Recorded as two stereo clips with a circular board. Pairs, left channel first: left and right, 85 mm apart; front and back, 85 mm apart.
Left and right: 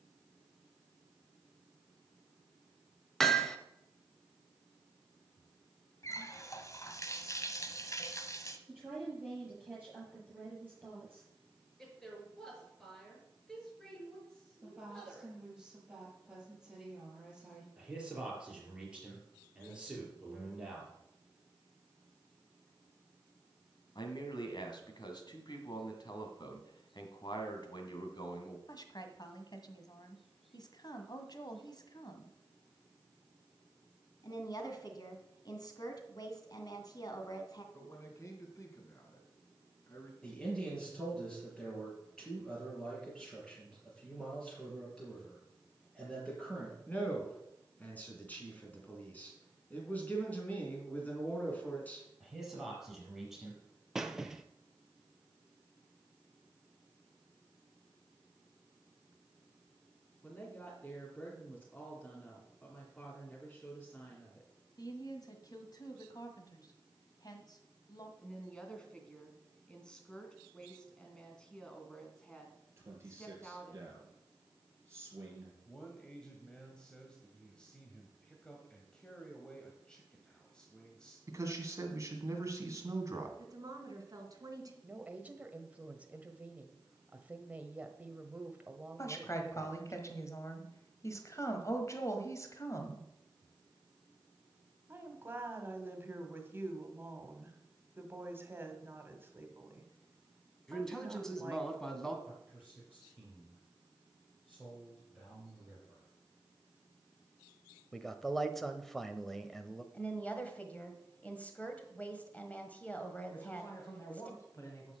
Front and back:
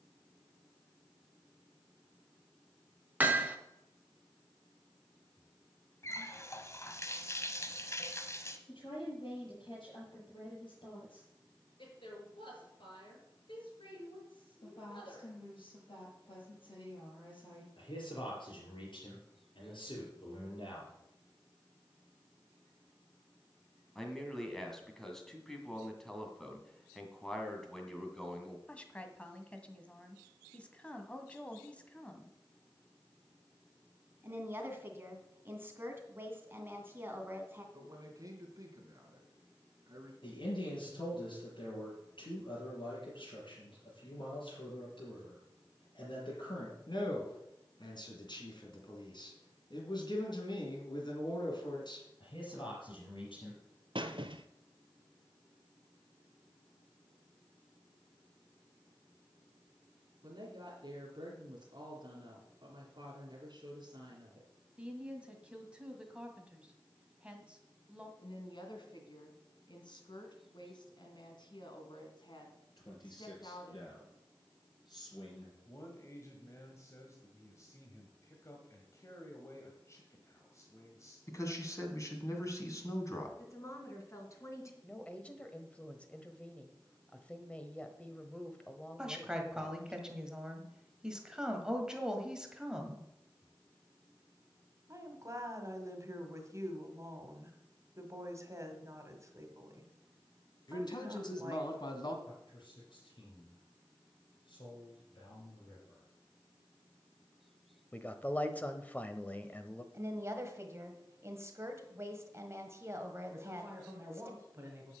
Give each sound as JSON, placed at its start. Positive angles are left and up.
{"t": 3.2, "sound": "hammering", "azimuth_deg": 165, "distance_m": 1.0}
{"t": 6.0, "sound": "a running tap", "azimuth_deg": 50, "distance_m": 1.0}
{"t": 8.7, "sound": "a woman speaking", "azimuth_deg": -15, "distance_m": 6.0}
{"t": 11.8, "sound": "a woman speaking", "azimuth_deg": 5, "distance_m": 6.0}
{"t": 14.6, "sound": "a woman speaking", "azimuth_deg": -10, "distance_m": 6.0}
{"t": 17.8, "sound": "a man speaking", "azimuth_deg": -10, "distance_m": 5.5}
{"t": 23.9, "sound": "a man speaking", "azimuth_deg": 85, "distance_m": 2.0}
{"t": 28.7, "sound": "a woman speaking", "azimuth_deg": 75, "distance_m": 1.6}
{"t": 34.2, "sound": "a woman speaking", "azimuth_deg": 120, "distance_m": 2.0}
{"t": 37.7, "sound": "a man speaking", "azimuth_deg": 140, "distance_m": 3.0}
{"t": 40.2, "sound": "a man speaking", "azimuth_deg": 5, "distance_m": 5.0}
{"t": 46.9, "sound": "a man speaking", "azimuth_deg": 20, "distance_m": 3.5}
{"t": 52.2, "sound": "a man speaking", "azimuth_deg": -5, "distance_m": 6.5}
{"t": 54.0, "sound": "a squeak", "azimuth_deg": -175, "distance_m": 0.8}
{"t": 60.2, "sound": "a woman speaking", "azimuth_deg": 160, "distance_m": 2.5}
{"t": 64.8, "sound": "a woman speaking", "azimuth_deg": 110, "distance_m": 2.0}
{"t": 68.2, "sound": "a woman speaking", "azimuth_deg": 10, "distance_m": 2.5}
{"t": 72.8, "sound": "a man speaking", "azimuth_deg": -35, "distance_m": 4.5}
{"t": 75.7, "sound": "a man speaking", "azimuth_deg": 15, "distance_m": 1.6}
{"t": 81.3, "sound": "a man speaking", "azimuth_deg": -45, "distance_m": 2.0}
{"t": 83.4, "sound": "a woman speaking", "azimuth_deg": -50, "distance_m": 2.5}
{"t": 84.8, "sound": "a woman speaking", "azimuth_deg": -50, "distance_m": 1.2}
{"t": 89.0, "sound": "a woman speaking", "azimuth_deg": 105, "distance_m": 1.7}
{"t": 94.9, "sound": "a woman speaking", "azimuth_deg": -145, "distance_m": 1.9}
{"t": 100.7, "sound": "a man speaking", "azimuth_deg": 5, "distance_m": 2.0}
{"t": 102.2, "sound": "a man speaking", "azimuth_deg": -15, "distance_m": 5.5}
{"t": 107.9, "sound": "a man speaking", "azimuth_deg": 10, "distance_m": 0.9}
{"t": 109.9, "sound": "a woman speaking", "azimuth_deg": 150, "distance_m": 1.7}
{"t": 113.3, "sound": "a man speaking", "azimuth_deg": 130, "distance_m": 2.0}